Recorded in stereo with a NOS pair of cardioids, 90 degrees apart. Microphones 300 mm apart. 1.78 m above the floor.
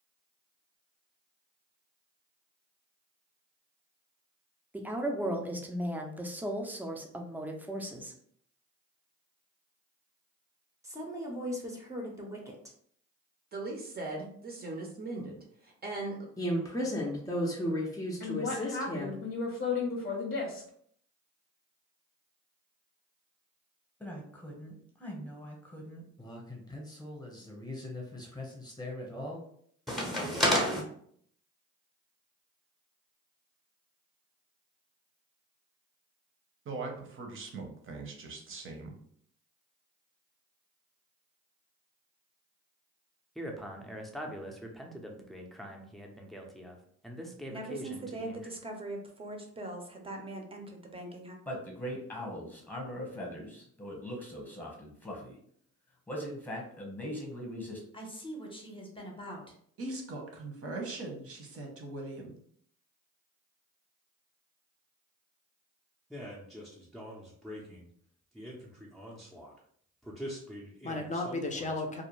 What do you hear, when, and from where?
4.7 s a woman speaking: 5° right, 0.5 m
10.8 s a woman speaking: 10° right, 0.7 m
13.5 s a woman speaking: 30° right, 0.6 m
16.4 s a woman speaking: 10° left, 0.5 m
18.2 s a woman speaking: 35° left, 0.7 m
24.0 s a woman speaking: 5° left, 1.0 m
26.2 s a man speaking: 15° left, 1.0 m
29.9 s a crack: straight ahead, 0.8 m
36.6 s a man speaking: 45° right, 0.8 m
43.4 s a man speaking: straight ahead, 0.6 m
47.5 s a woman speaking: 20° right, 0.7 m
51.5 s a man speaking: 5° left, 1.0 m
57.9 s a woman speaking: 15° left, 0.9 m
59.8 s a woman speaking: 50° right, 0.9 m
66.1 s a man speaking: straight ahead, 0.6 m
70.8 s a man speaking: 25° left, 0.5 m